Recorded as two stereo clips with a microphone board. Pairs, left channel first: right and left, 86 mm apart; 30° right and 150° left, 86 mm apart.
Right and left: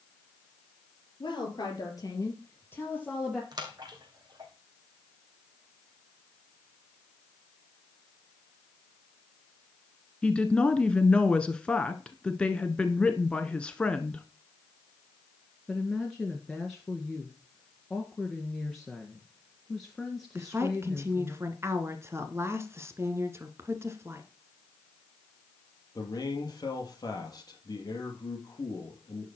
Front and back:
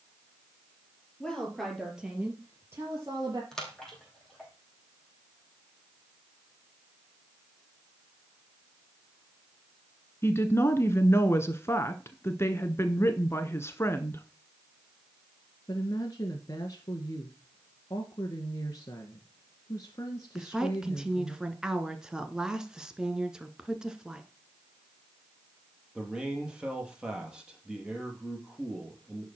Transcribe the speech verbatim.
"Well," cried D'Artagnan, "tell us all about—" He did not even know as a fact that they had been written by his friend. But imagine a bashful youth, awkward and nearsighted, whose friends dissuade him. The fight continued for an hour, till at last the Spaniards were put to flight. The rain fell fast, the air grew cool, and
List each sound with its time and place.
1.2 s a woman speaking: 110° right, 3.5 m; by 3.4 s 170° right, 3.5 m
3.5 s a splash: 55° left, 3.5 m
10.2 s a woman speaking: 20° right, 1.2 m
15.7 s a woman speaking: 5° right, 1.5 m
20.4 s a woman speaking: 75° left, 1.5 m
25.9 s a man speaking: 130° right, 3.5 m